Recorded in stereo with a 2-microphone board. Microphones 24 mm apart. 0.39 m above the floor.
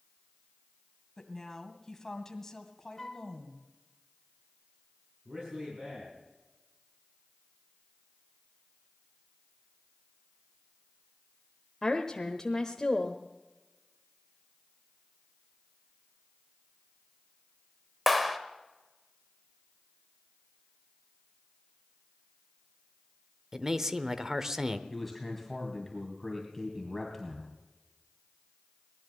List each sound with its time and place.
1.2 s a woman speaking: 20° left (ahead or behind), 2 m
3.0 s a flute: 5° left (ahead or behind), 2 m
5.2 s a man speaking: 40° right (ahead or behind), 4.5 m
11.8 s a woman speaking: 20° left (ahead or behind), 1.1 m
18.1 s a clap: 5° right (ahead or behind), 1.3 m
23.5 s a man speaking: 20° right (ahead or behind), 0.9 m
24.9 s a man speaking: 10° left (ahead or behind), 2.5 m